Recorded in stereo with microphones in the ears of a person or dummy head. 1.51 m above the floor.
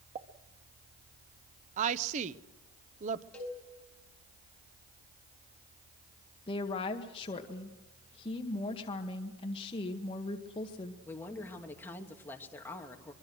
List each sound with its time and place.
0.1 s a pop: 35° right (ahead or behind), 1.0 m
1.8 s a woman speaking: 50° right (ahead or behind), 0.9 m
3.3 s a cowbell: 5° left (ahead or behind), 5 m
6.5 s a woman speaking: 25° left (ahead or behind), 1.8 m
11.1 s a woman speaking: 10° left (ahead or behind), 3 m